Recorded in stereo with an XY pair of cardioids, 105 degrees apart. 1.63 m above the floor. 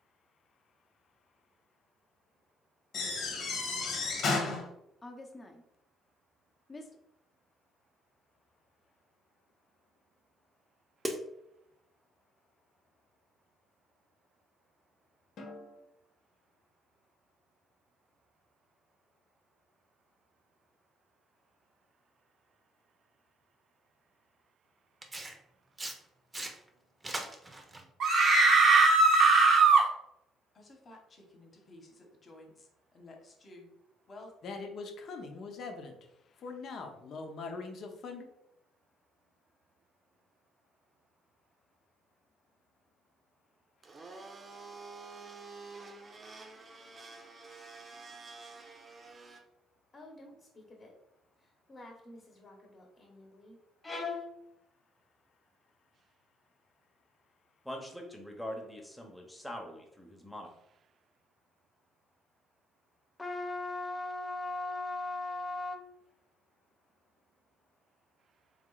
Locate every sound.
2.9 s a door slam: 65° left, 1.2 m
5.0 s a woman speaking: 25° left, 0.9 m
11.1 s a snare drum: 15° right, 0.7 m
15.4 s a snare drum: 65° left, 1.1 m
25.0 s tearing paper: 15° right, 0.8 m
28.0 s a scream: 60° right, 0.7 m
30.6 s a woman speaking: 40° left, 1.2 m
34.4 s a man speaking: 60° left, 0.9 m
43.8 s a blender: 30° right, 0.7 m
49.9 s a woman speaking: 30° left, 1.1 m
53.8 s a violin: 20° left, 1.4 m
57.6 s a man speaking: 5° left, 1.0 m
63.2 s a trumpet: 20° left, 0.6 m